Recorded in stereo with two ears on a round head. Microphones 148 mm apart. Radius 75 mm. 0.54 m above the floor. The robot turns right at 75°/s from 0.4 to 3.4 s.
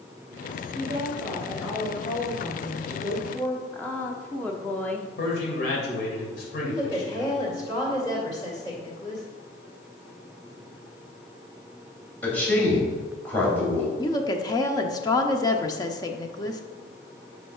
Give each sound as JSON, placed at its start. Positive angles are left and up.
{"t": 0.7, "sound": "a woman speaking", "azimuth_deg": -40, "distance_m": 2.5}
{"t": 3.7, "sound": "a woman speaking", "side_deg": 10, "distance_m": 0.9}
{"t": 5.2, "sound": "a man speaking", "side_deg": 65, "distance_m": 2.5}
{"t": 6.6, "sound": "a woman speaking", "side_deg": 25, "distance_m": 2.0}
{"t": 12.2, "sound": "a man speaking", "side_deg": 10, "distance_m": 3.0}
{"t": 14.0, "sound": "a woman speaking", "side_deg": 25, "distance_m": 0.7}